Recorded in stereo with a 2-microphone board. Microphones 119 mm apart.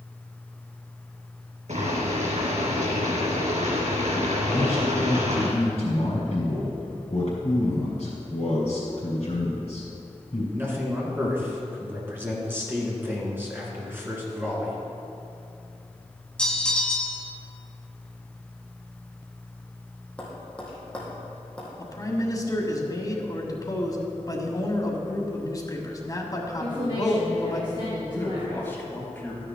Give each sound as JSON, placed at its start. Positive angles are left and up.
{"t": 1.7, "sound": "boiling", "side_deg": -70, "distance_m": 4.0}
{"t": 4.5, "sound": "a man speaking", "side_deg": 60, "distance_m": 3.0}
{"t": 10.5, "sound": "a man speaking", "side_deg": -20, "distance_m": 2.5}
{"t": 16.4, "sound": "a bell", "side_deg": 5, "distance_m": 1.5}
{"t": 20.2, "sound": "tapping", "side_deg": 5, "distance_m": 3.0}
{"t": 21.8, "sound": "a man speaking", "side_deg": 30, "distance_m": 1.5}
{"t": 26.6, "sound": "a woman speaking", "side_deg": -40, "distance_m": 3.5}
{"t": 28.1, "sound": "a man speaking", "side_deg": 15, "distance_m": 3.0}